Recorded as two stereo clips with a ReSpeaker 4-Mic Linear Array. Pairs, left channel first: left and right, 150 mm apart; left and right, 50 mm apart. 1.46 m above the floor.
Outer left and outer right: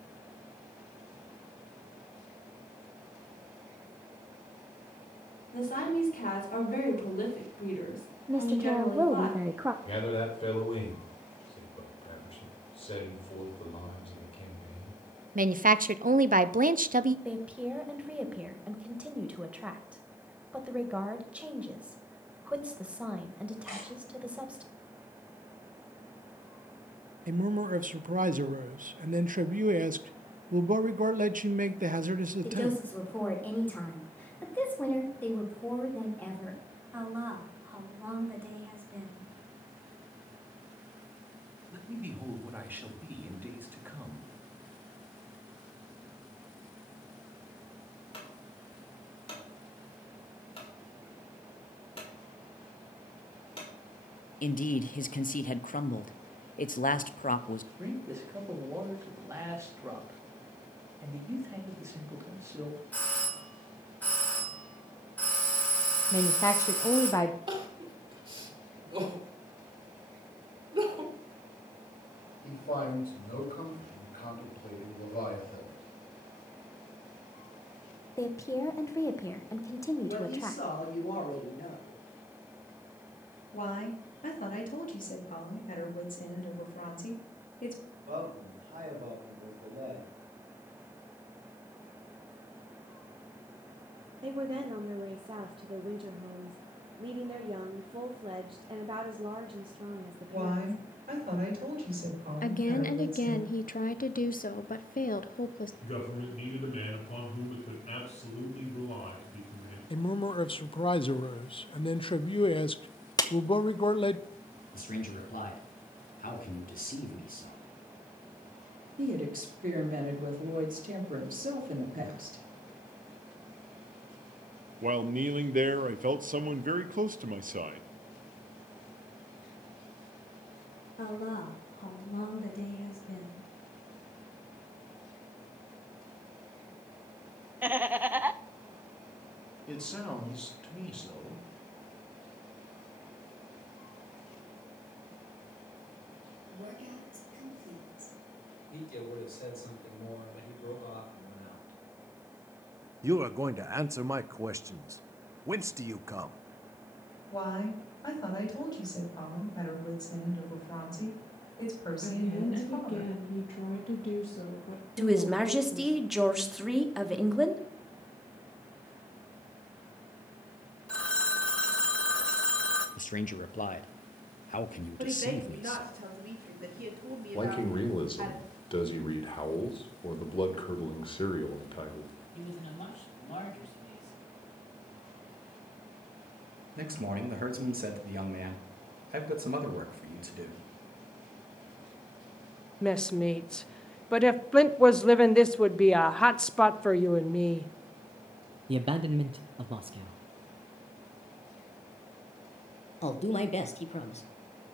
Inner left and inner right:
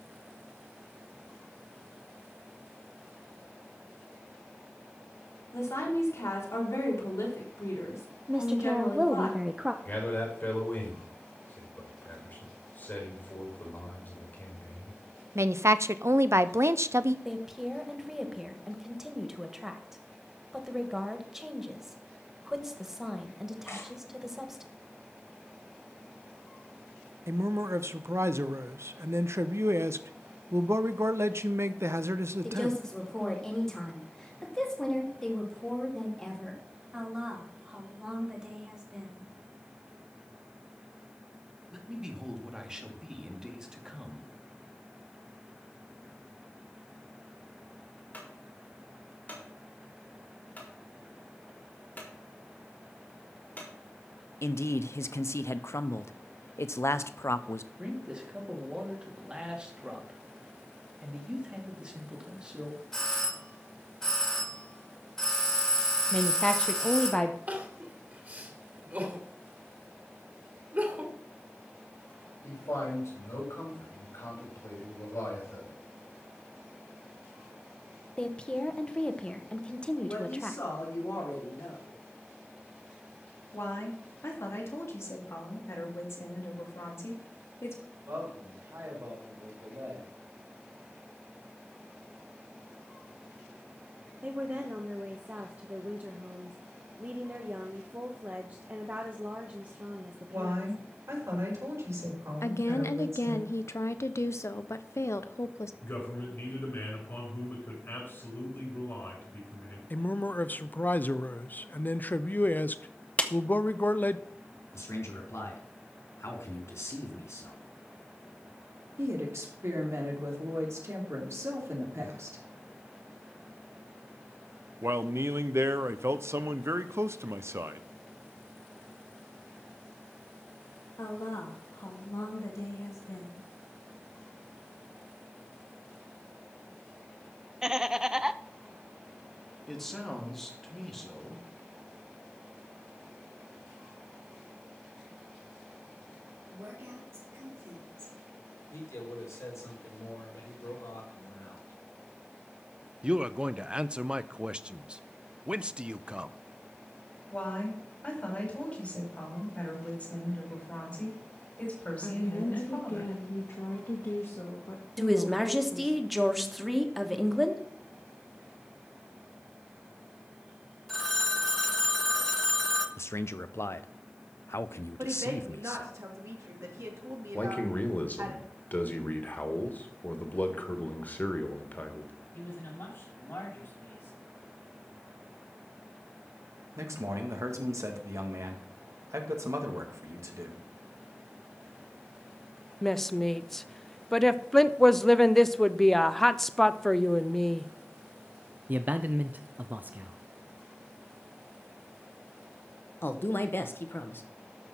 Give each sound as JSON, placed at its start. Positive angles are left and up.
{"t": 5.5, "sound": "a woman speaking", "side_deg": 75, "distance_m": 4.0}
{"t": 8.3, "sound": "a woman speaking", "side_deg": -15, "distance_m": 0.7}
{"t": 9.8, "sound": "a man speaking", "side_deg": 40, "distance_m": 5.5}
{"t": 15.3, "sound": "a woman speaking", "side_deg": -65, "distance_m": 0.6}
{"t": 17.2, "sound": "a woman speaking", "side_deg": -5, "distance_m": 1.8}
{"t": 23.7, "sound": "tearing paper", "side_deg": 70, "distance_m": 2.5}
{"t": 27.3, "sound": "a man speaking", "side_deg": -60, "distance_m": 0.7}
{"t": 32.4, "sound": "a woman speaking", "side_deg": 10, "distance_m": 3.0}
{"t": 36.9, "sound": "a woman speaking", "side_deg": -15, "distance_m": 3.5}
{"t": 41.7, "sound": "a man speaking", "side_deg": -15, "distance_m": 2.0}
{"t": 48.1, "sound": "a clunk", "side_deg": 35, "distance_m": 4.5}
{"t": 54.4, "sound": "a man speaking", "side_deg": 65, "distance_m": 0.7}
{"t": 57.8, "sound": "a man speaking", "side_deg": -20, "distance_m": 3.0}
{"t": 62.9, "sound": "a doorbell", "side_deg": 10, "distance_m": 4.0}
{"t": 66.1, "sound": "a woman speaking", "side_deg": 20, "distance_m": 0.7}
{"t": 67.5, "sound": "crying", "side_deg": -35, "distance_m": 2.5}
{"t": 72.4, "sound": "a man speaking", "side_deg": 85, "distance_m": 6.5}
{"t": 78.2, "sound": "a woman speaking", "side_deg": 20, "distance_m": 1.0}
{"t": 80.1, "sound": "a woman speaking", "side_deg": 70, "distance_m": 4.5}
{"t": 83.5, "sound": "a woman speaking", "side_deg": 60, "distance_m": 3.0}
{"t": 88.0, "sound": "a man speaking", "side_deg": -70, "distance_m": 5.5}
{"t": 94.2, "sound": "a woman speaking", "side_deg": -35, "distance_m": 1.0}
{"t": 100.3, "sound": "a woman speaking", "side_deg": -75, "distance_m": 5.5}
{"t": 102.4, "sound": "a woman speaking", "side_deg": 65, "distance_m": 0.8}
{"t": 105.8, "sound": "a man speaking", "side_deg": 45, "distance_m": 7.5}
{"t": 109.9, "sound": "a man speaking", "side_deg": 40, "distance_m": 0.6}
{"t": 113.2, "sound": "a clap", "side_deg": 25, "distance_m": 1.0}
{"t": 114.7, "sound": "a man speaking", "side_deg": 70, "distance_m": 3.5}
{"t": 119.0, "sound": "a woman speaking", "side_deg": -70, "distance_m": 3.0}
{"t": 124.8, "sound": "a man speaking", "side_deg": -65, "distance_m": 0.7}
{"t": 131.0, "sound": "a woman speaking", "side_deg": 85, "distance_m": 2.0}
{"t": 137.6, "sound": "laughter", "side_deg": -15, "distance_m": 0.7}
{"t": 139.7, "sound": "a man speaking", "side_deg": 5, "distance_m": 3.0}
{"t": 146.5, "sound": "a woman speaking", "side_deg": -60, "distance_m": 3.5}
{"t": 148.7, "sound": "a man speaking", "side_deg": 80, "distance_m": 4.0}
{"t": 153.0, "sound": "a man speaking", "side_deg": -20, "distance_m": 0.5}
{"t": 157.3, "sound": "a woman speaking", "side_deg": 25, "distance_m": 5.0}
{"t": 162.0, "sound": "a woman speaking", "side_deg": 75, "distance_m": 2.0}
{"t": 165.0, "sound": "a woman speaking", "side_deg": 0, "distance_m": 1.5}
{"t": 170.9, "sound": "a phone ringing", "side_deg": 10, "distance_m": 1.2}
{"t": 173.0, "sound": "a man speaking", "side_deg": 60, "distance_m": 0.7}
{"t": 175.0, "sound": "a woman speaking", "side_deg": -90, "distance_m": 2.5}
{"t": 177.3, "sound": "a man speaking", "side_deg": 35, "distance_m": 1.8}
{"t": 182.3, "sound": "a man speaking", "side_deg": 55, "distance_m": 7.5}
{"t": 186.8, "sound": "a man speaking", "side_deg": -80, "distance_m": 2.0}
{"t": 192.8, "sound": "a woman speaking", "side_deg": 5, "distance_m": 0.6}
{"t": 198.7, "sound": "a man speaking", "side_deg": -40, "distance_m": 0.6}
{"t": 203.0, "sound": "a woman speaking", "side_deg": 50, "distance_m": 1.2}